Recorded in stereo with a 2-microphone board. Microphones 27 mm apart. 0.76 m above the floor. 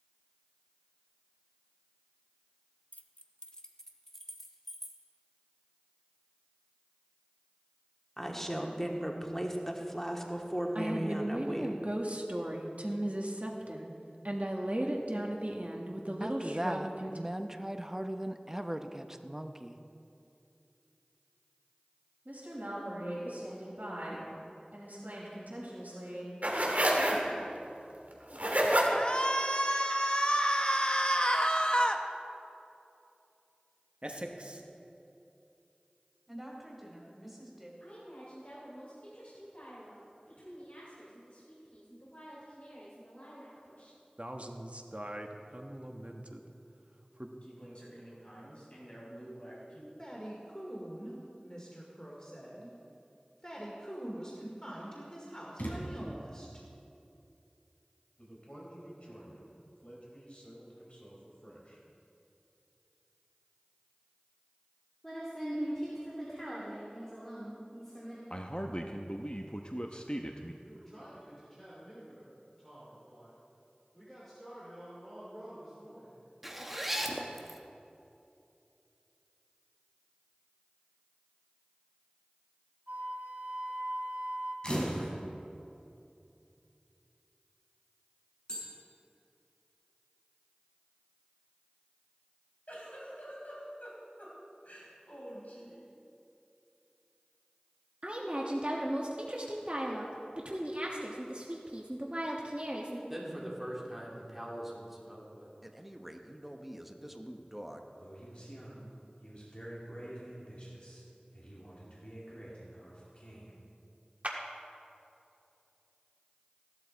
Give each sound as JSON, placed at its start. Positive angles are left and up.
{"t": 2.9, "sound": "keys jangling", "side_deg": 65, "distance_m": 0.6}
{"t": 8.2, "sound": "a woman speaking", "side_deg": 20, "distance_m": 1.4}
{"t": 10.8, "sound": "a woman speaking", "side_deg": -50, "distance_m": 1.1}
{"t": 16.2, "sound": "a woman speaking", "side_deg": -15, "distance_m": 0.6}
{"t": 22.2, "sound": "a woman speaking", "side_deg": -80, "distance_m": 4.0}
{"t": 26.4, "sound": "a zipper", "side_deg": -65, "distance_m": 1.9}
{"t": 28.9, "sound": "a shout", "side_deg": 35, "distance_m": 1.0}
{"t": 34.0, "sound": "a man speaking", "side_deg": -40, "distance_m": 1.2}
{"t": 36.3, "sound": "a woman speaking", "side_deg": 0, "distance_m": 2.0}
{"t": 37.8, "sound": "a woman speaking", "side_deg": 75, "distance_m": 3.5}
{"t": 44.2, "sound": "a man speaking", "side_deg": -45, "distance_m": 1.0}
{"t": 47.4, "sound": "a man speaking", "side_deg": 35, "distance_m": 5.0}
{"t": 50.0, "sound": "a woman speaking", "side_deg": 35, "distance_m": 1.9}
{"t": 55.6, "sound": "a thud", "side_deg": 80, "distance_m": 2.5}
{"t": 58.2, "sound": "a man speaking", "side_deg": 40, "distance_m": 4.0}
{"t": 65.0, "sound": "a woman speaking", "side_deg": 10, "distance_m": 2.5}
{"t": 68.3, "sound": "a man speaking", "side_deg": 40, "distance_m": 0.6}
{"t": 70.6, "sound": "a man speaking", "side_deg": 5, "distance_m": 3.0}
{"t": 76.4, "sound": "a zipper", "side_deg": -10, "distance_m": 1.1}
{"t": 82.9, "sound": "a flute", "side_deg": -60, "distance_m": 2.5}
{"t": 84.6, "sound": "a camera shutter", "side_deg": 25, "distance_m": 2.5}
{"t": 88.5, "sound": "tapping", "side_deg": 25, "distance_m": 5.0}
{"t": 92.7, "sound": "a giggle", "side_deg": 60, "distance_m": 3.0}
{"t": 98.0, "sound": "a woman speaking", "side_deg": -35, "distance_m": 1.2}
{"t": 103.1, "sound": "a man speaking", "side_deg": -15, "distance_m": 2.5}
{"t": 105.6, "sound": "a man speaking", "side_deg": -10, "distance_m": 0.9}
{"t": 108.0, "sound": "a man speaking", "side_deg": 35, "distance_m": 2.5}
{"t": 114.2, "sound": "a clap", "side_deg": -50, "distance_m": 1.6}